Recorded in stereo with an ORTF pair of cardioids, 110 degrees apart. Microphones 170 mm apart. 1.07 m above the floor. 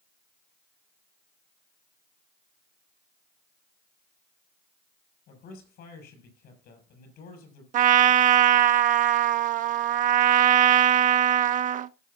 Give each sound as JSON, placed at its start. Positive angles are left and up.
{"t": 5.3, "sound": "a man speaking", "azimuth_deg": 70, "distance_m": 6.5}
{"t": 7.7, "sound": "a trumpet", "azimuth_deg": -50, "distance_m": 0.7}